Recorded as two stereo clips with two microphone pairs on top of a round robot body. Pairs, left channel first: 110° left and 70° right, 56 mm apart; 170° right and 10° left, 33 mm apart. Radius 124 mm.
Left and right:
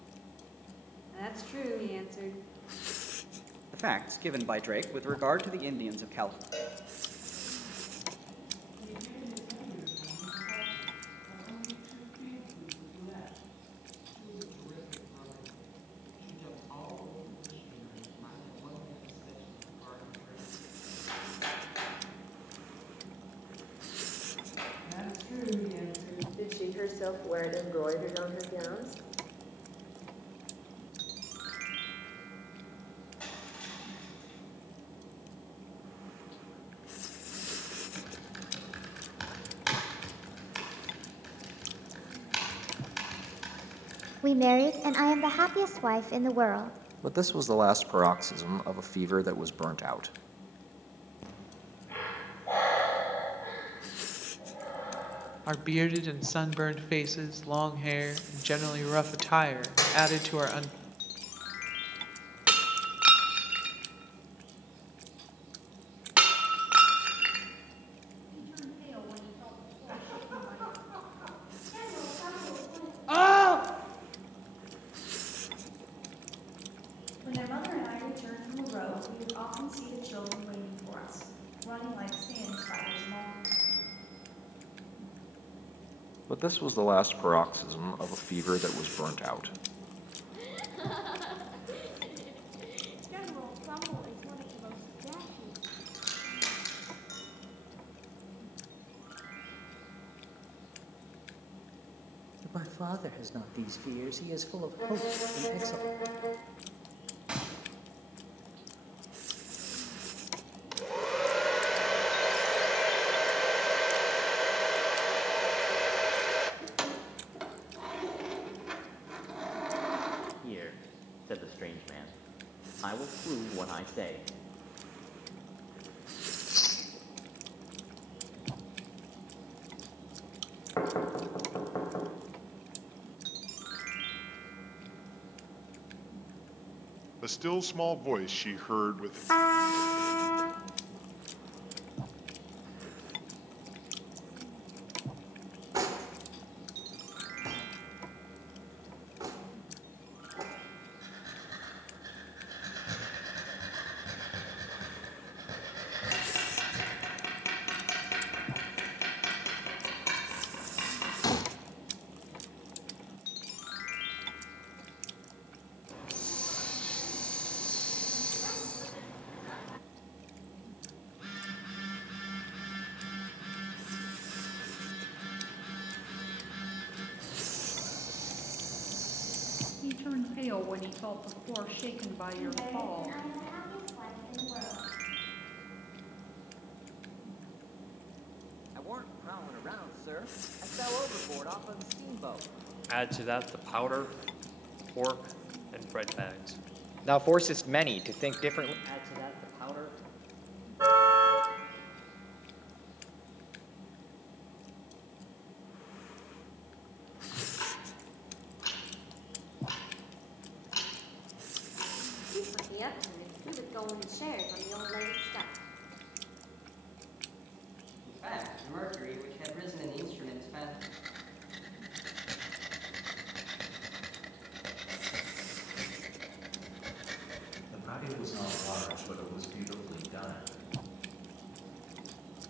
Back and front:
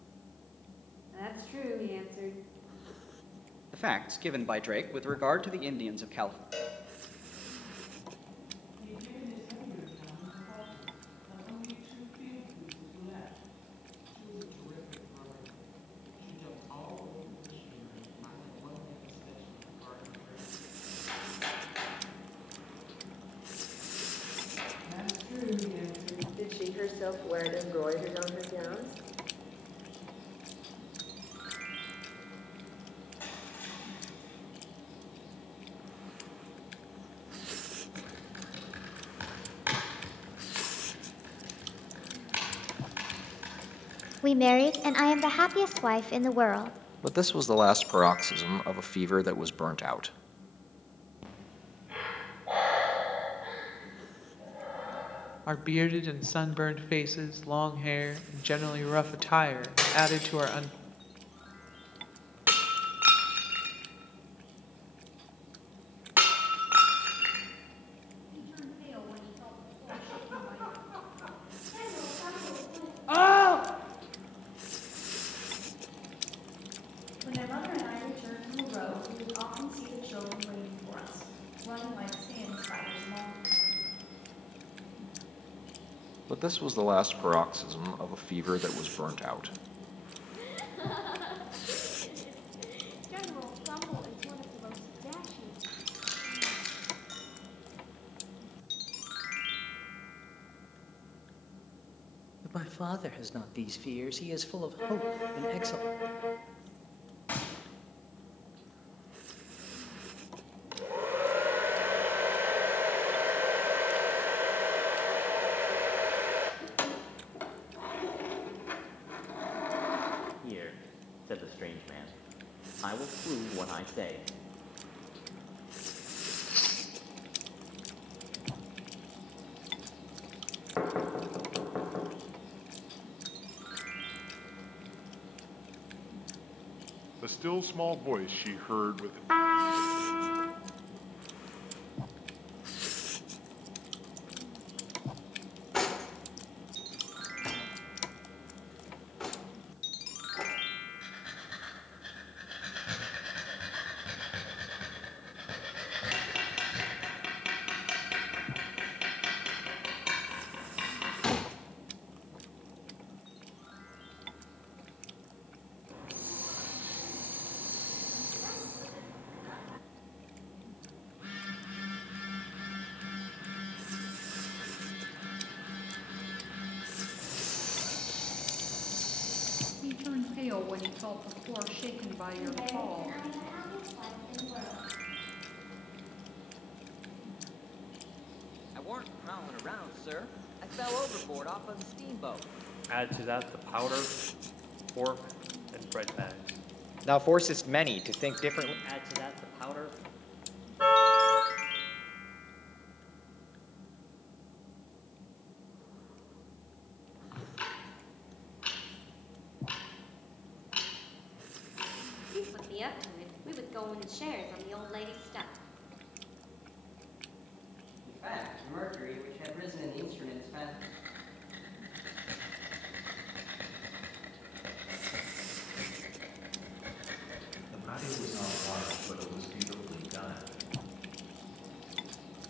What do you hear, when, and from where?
1.1 s a woman speaking: 35° left, 3 m
3.7 s a man speaking: 25° right, 1.3 m
6.5 s a cowbell: 110° left, 6 m
8.8 s a woman speaking: 80° left, 6 m
14.1 s a woman speaking: 165° left, 9 m
21.1 s hammering: 105° left, 9.5 m
24.8 s a woman speaking: 50° left, 6 m
26.4 s a woman speaking: 155° left, 3 m
33.2 s crushing: straight behind, 6 m
38.0 s typing on a keyboard: 20° left, 5.5 m
44.2 s a woman speaking: 105° right, 0.9 m
47.0 s a man speaking: 95° right, 0.6 m
51.2 s breathing: 65° left, 6 m
55.5 s a woman speaking: straight behind, 1.2 m
59.8 s cutlery clinking: 115° left, 3 m
62.5 s breaking glass: straight ahead, 2.0 m
68.3 s a woman speaking: 10° right, 7 m
69.9 s a giggle: 20° right, 6.5 m
71.7 s a woman speaking: 45° left, 8.5 m
73.1 s a scream: 170° right, 2.5 m
77.2 s a woman speaking: 140° left, 4.5 m
83.4 s a bicycle bell: 20° right, 3.5 m
86.3 s a man speaking: 65° left, 0.9 m
90.3 s laughter: 175° right, 3 m
93.1 s a woman speaking: 125° right, 3 m
95.6 s a crack: 115° left, 5 m
97.1 s a clink: 95° left, 3 m
102.4 s a man speaking: 85° right, 1.7 m
104.8 s a violin: 140° left, 0.6 m
107.3 s a gunshot: 145° right, 3.5 m
110.7 s a hair dryer: 20° left, 0.9 m
116.6 s keys jangling: 150° right, 1.5 m
120.4 s a man speaking: 170° left, 1.3 m
126.3 s chewing: 145° left, 0.5 m
130.8 s knocking: 85° left, 3.5 m
137.2 s a man speaking: 30° left, 0.8 m
139.3 s a trumpet: 65° left, 0.9 m
145.7 s cutlery clinking: 90° right, 1.9 m
151.0 s breathing: 50° right, 4.5 m
156.1 s ticking: 75° left, 6 m
161.2 s a gunshot: 115° left, 0.6 m
165.9 s a hiss: 40° left, 0.6 m
171.1 s a phone buzzing: 25° left, 9 m
177.2 s a hiss: 105° right, 1.6 m
179.8 s a woman speaking: 65° left, 2.5 m
182.4 s a woman speaking: 50° left, 7 m
188.8 s a man speaking: 105° right, 1.5 m
192.9 s a man speaking: 30° left, 1.1 m
197.1 s a man speaking: 150° left, 0.9 m
198.8 s a man speaking: 85° right, 1.4 m
200.8 s a car horn: 30° right, 6 m
207.3 s ticking: 140° left, 4 m
212.3 s a woman speaking: 85° left, 3 m
218.0 s a man speaking: 5° left, 7 m
220.8 s breathing: 20° left, 1.8 m
227.7 s a man speaking: 135° left, 5.5 m